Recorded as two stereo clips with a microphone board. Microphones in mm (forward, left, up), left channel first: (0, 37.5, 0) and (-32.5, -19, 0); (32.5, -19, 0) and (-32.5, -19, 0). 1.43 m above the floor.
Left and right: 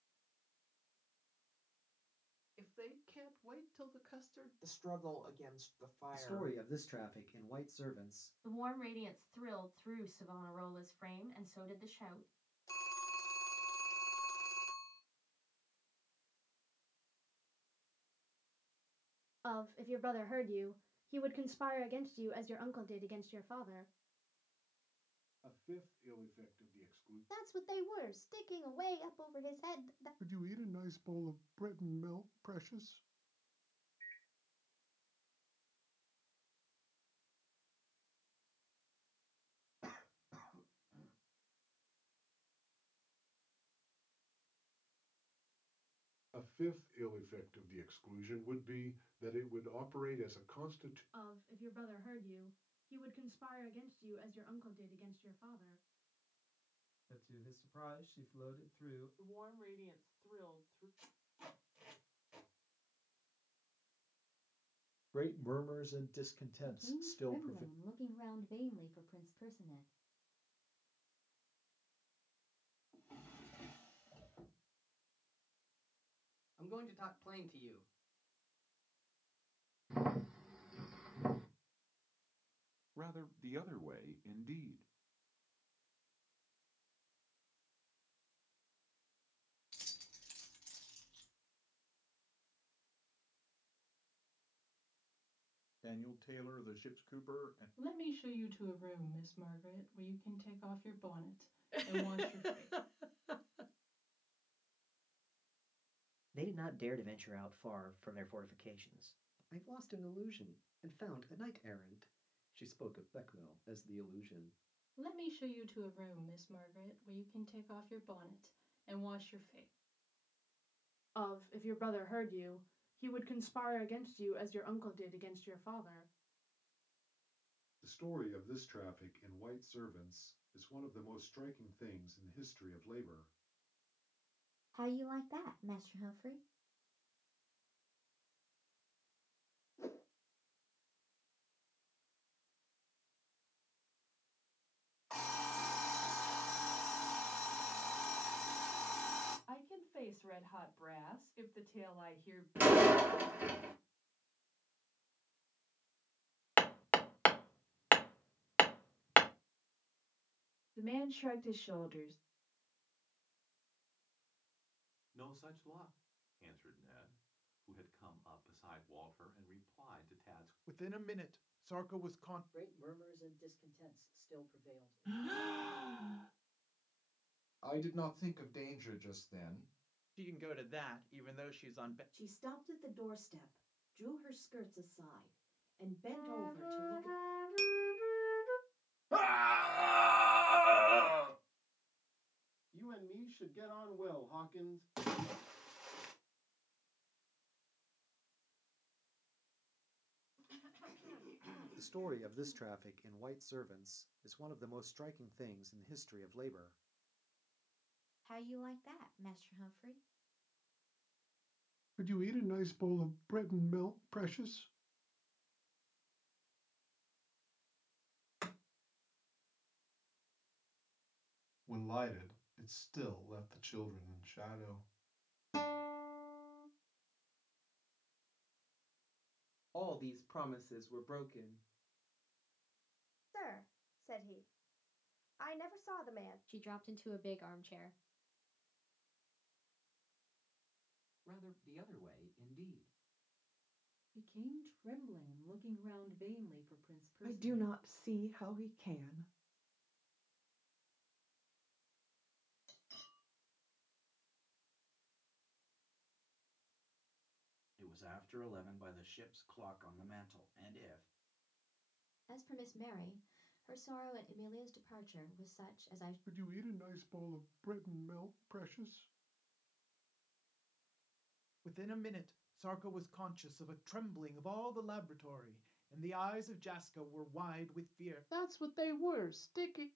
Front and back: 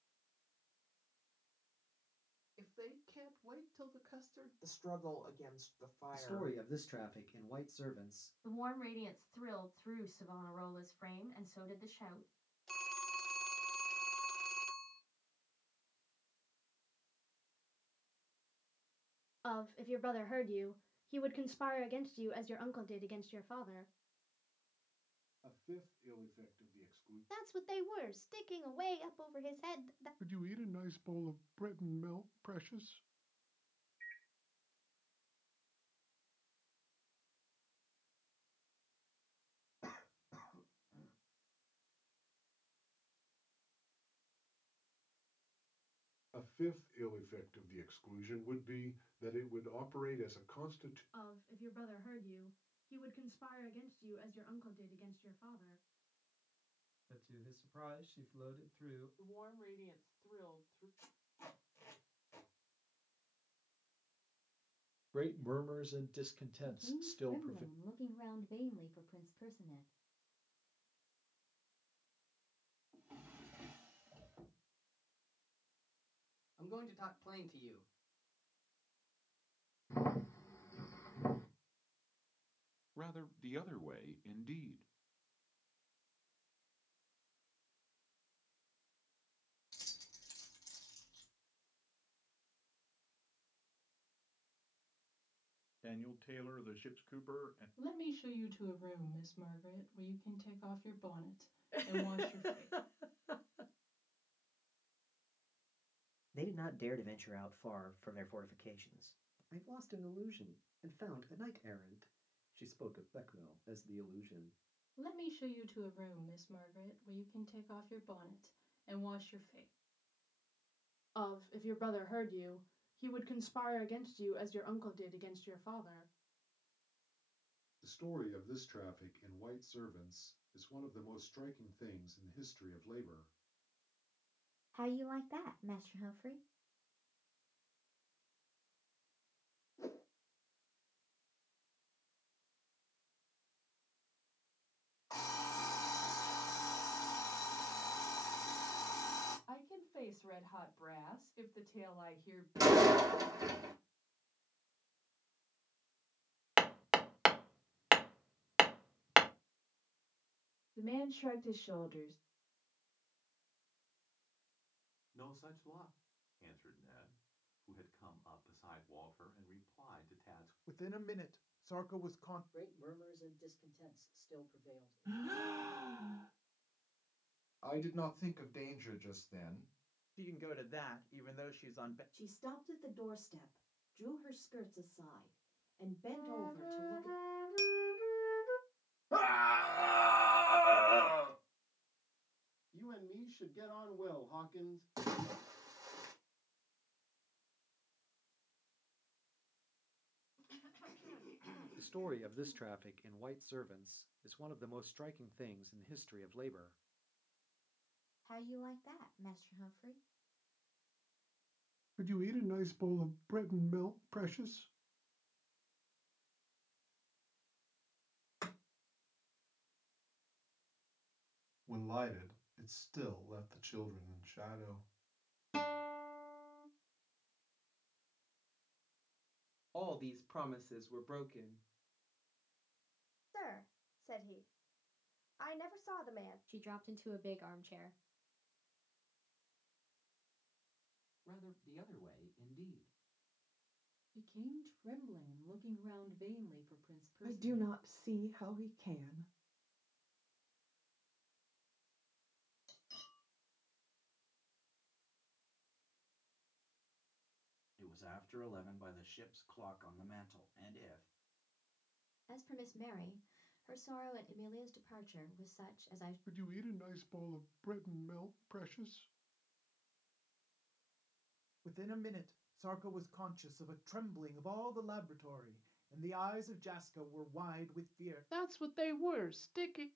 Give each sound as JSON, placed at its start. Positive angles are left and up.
{"t": 2.6, "sound": "a woman speaking", "azimuth_deg": 180, "distance_m": 1.9}
{"t": 4.6, "sound": "a woman speaking", "azimuth_deg": -25, "distance_m": 3.5}
{"t": 6.1, "sound": "a man speaking", "azimuth_deg": 25, "distance_m": 1.0}
{"t": 8.4, "sound": "a woman speaking", "azimuth_deg": -40, "distance_m": 4.0}
{"t": 12.7, "sound": "a phone ringing", "azimuth_deg": 85, "distance_m": 0.9}
{"t": 19.4, "sound": "a woman speaking", "azimuth_deg": -70, "distance_m": 0.6}
{"t": 25.4, "sound": "a man speaking", "azimuth_deg": -175, "distance_m": 1.4}
{"t": 27.3, "sound": "a woman speaking", "azimuth_deg": 80, "distance_m": 0.9}
{"t": 30.2, "sound": "a man speaking", "azimuth_deg": -115, "distance_m": 0.5}
{"t": 34.0, "sound": "a microwave", "azimuth_deg": 70, "distance_m": 1.5}
{"t": 39.8, "sound": "a cough", "azimuth_deg": -50, "distance_m": 3.0}
{"t": 46.3, "sound": "a man speaking", "azimuth_deg": -55, "distance_m": 1.8}
{"t": 51.1, "sound": "a woman speaking", "azimuth_deg": -55, "distance_m": 2.5}
{"t": 57.1, "sound": "a man speaking", "azimuth_deg": 110, "distance_m": 2.0}
{"t": 59.2, "sound": "a woman speaking", "azimuth_deg": -25, "distance_m": 3.5}
{"t": 61.0, "sound": "tape being pulled", "azimuth_deg": -45, "distance_m": 3.0}
{"t": 65.1, "sound": "a man speaking", "azimuth_deg": 105, "distance_m": 1.0}
{"t": 66.7, "sound": "a woman speaking", "azimuth_deg": 20, "distance_m": 1.0}
{"t": 72.9, "sound": "a drawer", "azimuth_deg": 120, "distance_m": 2.0}
{"t": 76.6, "sound": "a man speaking", "azimuth_deg": -5, "distance_m": 2.0}
{"t": 79.9, "sound": "a crack", "azimuth_deg": -40, "distance_m": 1.0}
{"t": 83.0, "sound": "a man speaking", "azimuth_deg": -80, "distance_m": 0.8}
{"t": 89.7, "sound": "keys jangling", "azimuth_deg": -15, "distance_m": 2.5}
{"t": 95.8, "sound": "a man speaking", "azimuth_deg": 65, "distance_m": 0.9}
{"t": 97.8, "sound": "a woman speaking", "azimuth_deg": -5, "distance_m": 3.0}
{"t": 101.7, "sound": "a giggle", "azimuth_deg": -20, "distance_m": 0.7}
{"t": 106.3, "sound": "a man speaking", "azimuth_deg": -50, "distance_m": 0.9}
{"t": 109.5, "sound": "a man speaking", "azimuth_deg": 135, "distance_m": 1.1}
{"t": 115.0, "sound": "a woman speaking", "azimuth_deg": -25, "distance_m": 3.0}
{"t": 121.2, "sound": "a woman speaking", "azimuth_deg": 10, "distance_m": 1.4}
{"t": 127.8, "sound": "a man speaking", "azimuth_deg": 0, "distance_m": 2.0}
{"t": 134.7, "sound": "a woman speaking", "azimuth_deg": -130, "distance_m": 0.7}
{"t": 139.8, "sound": "a whoosh", "azimuth_deg": 25, "distance_m": 0.5}
{"t": 145.1, "sound": "an alarm clock", "azimuth_deg": -15, "distance_m": 3.5}
{"t": 149.5, "sound": "a woman speaking", "azimuth_deg": -5, "distance_m": 3.5}
{"t": 152.6, "sound": "a door slam", "azimuth_deg": 180, "distance_m": 1.7}
{"t": 156.6, "sound": "hammering", "azimuth_deg": 105, "distance_m": 0.8}
{"t": 160.8, "sound": "a woman speaking", "azimuth_deg": -20, "distance_m": 2.5}
{"t": 165.1, "sound": "a man speaking", "azimuth_deg": -35, "distance_m": 2.5}
{"t": 170.7, "sound": "a man speaking", "azimuth_deg": -30, "distance_m": 0.6}
{"t": 172.5, "sound": "a man speaking", "azimuth_deg": -10, "distance_m": 3.0}
{"t": 175.1, "sound": "a gasp", "azimuth_deg": 150, "distance_m": 1.6}
{"t": 177.6, "sound": "a man speaking", "azimuth_deg": 45, "distance_m": 1.5}
{"t": 180.2, "sound": "a woman speaking", "azimuth_deg": -35, "distance_m": 0.8}
{"t": 182.1, "sound": "a woman speaking", "azimuth_deg": -30, "distance_m": 3.0}
{"t": 186.1, "sound": "a flute", "azimuth_deg": -20, "distance_m": 2.5}
{"t": 187.6, "sound": "a bell", "azimuth_deg": -20, "distance_m": 1.0}
{"t": 189.1, "sound": "a scream", "azimuth_deg": -30, "distance_m": 3.0}
{"t": 192.7, "sound": "a man speaking", "azimuth_deg": 0, "distance_m": 2.5}
{"t": 195.0, "sound": "a splash", "azimuth_deg": 160, "distance_m": 1.4}
{"t": 200.4, "sound": "throat clearing", "azimuth_deg": -55, "distance_m": 2.5}
{"t": 201.8, "sound": "a man speaking", "azimuth_deg": -120, "distance_m": 0.6}
{"t": 208.2, "sound": "a woman speaking", "azimuth_deg": -25, "distance_m": 1.2}
{"t": 212.0, "sound": "a man speaking", "azimuth_deg": 130, "distance_m": 0.7}
{"t": 218.4, "sound": "chopping", "azimuth_deg": -25, "distance_m": 3.5}
{"t": 221.7, "sound": "a man speaking", "azimuth_deg": 130, "distance_m": 1.9}
{"t": 225.5, "sound": "a guitar", "azimuth_deg": 80, "distance_m": 1.1}
{"t": 229.7, "sound": "a woman speaking", "azimuth_deg": 95, "distance_m": 1.4}
{"t": 233.3, "sound": "a woman speaking", "azimuth_deg": 25, "distance_m": 0.8}
{"t": 236.5, "sound": "a woman speaking", "azimuth_deg": 125, "distance_m": 1.2}
{"t": 241.2, "sound": "a man speaking", "azimuth_deg": -25, "distance_m": 3.5}
{"t": 244.2, "sound": "a woman speaking", "azimuth_deg": -175, "distance_m": 1.5}
{"t": 247.2, "sound": "a woman speaking", "azimuth_deg": 170, "distance_m": 0.8}
{"t": 252.7, "sound": "cutlery clinking", "azimuth_deg": 15, "distance_m": 2.0}
{"t": 257.8, "sound": "a man speaking", "azimuth_deg": -40, "distance_m": 2.5}
{"t": 262.3, "sound": "a woman speaking", "azimuth_deg": 35, "distance_m": 1.5}
{"t": 266.3, "sound": "a man speaking", "azimuth_deg": -70, "distance_m": 0.8}
{"t": 271.6, "sound": "a man speaking", "azimuth_deg": 155, "distance_m": 0.9}
{"t": 278.3, "sound": "a woman speaking", "azimuth_deg": 80, "distance_m": 0.8}